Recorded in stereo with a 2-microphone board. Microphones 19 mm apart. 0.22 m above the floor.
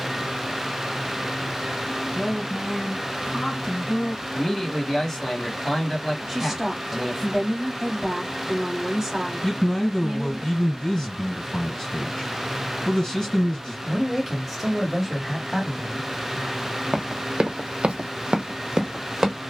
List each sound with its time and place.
2.1 s a woman speaking: 35° left (ahead or behind), 1.6 m
4.3 s a man speaking: 25° left (ahead or behind), 1.0 m
6.3 s a woman speaking: 10° right (ahead or behind), 1.4 m
9.4 s a man speaking: 40° left (ahead or behind), 1.4 m
13.8 s a man speaking: 10° right (ahead or behind), 1.5 m
16.9 s running footsteps: 45° right (ahead or behind), 0.8 m; by 19.4 s 25° right (ahead or behind), 1.0 m